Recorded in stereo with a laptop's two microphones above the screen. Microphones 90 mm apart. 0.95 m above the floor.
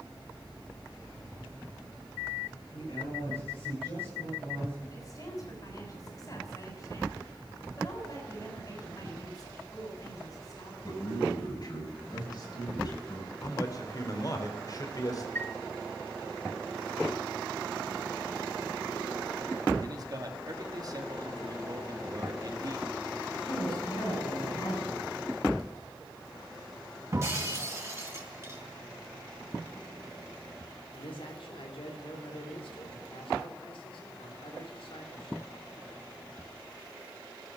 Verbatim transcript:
The analysts see just what lies. It stands for financial success, I understand. But all of that you never made money means the whole thing is a stock. The real literature has to do how much of human life should be a It is God perfectly simple to the open word and His action, I judge no other against it.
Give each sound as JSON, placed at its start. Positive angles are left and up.
{"t": 2.7, "sound": "a man speaking", "side_deg": 90, "distance_m": 9.5}
{"t": 4.9, "sound": "a woman speaking", "side_deg": 40, "distance_m": 6.5}
{"t": 10.8, "sound": "a man speaking", "side_deg": 50, "distance_m": 6.5}
{"t": 13.4, "sound": "a man speaking", "side_deg": 40, "distance_m": 2.5}
{"t": 15.3, "sound": "a chime", "side_deg": 25, "distance_m": 1.1}
{"t": 19.8, "sound": "a man speaking", "side_deg": -45, "distance_m": 2.0}
{"t": 23.4, "sound": "a man speaking", "side_deg": 75, "distance_m": 8.0}
{"t": 27.1, "sound": "breaking glass", "side_deg": -30, "distance_m": 2.5}
{"t": 30.9, "sound": "a man speaking", "side_deg": 75, "distance_m": 3.5}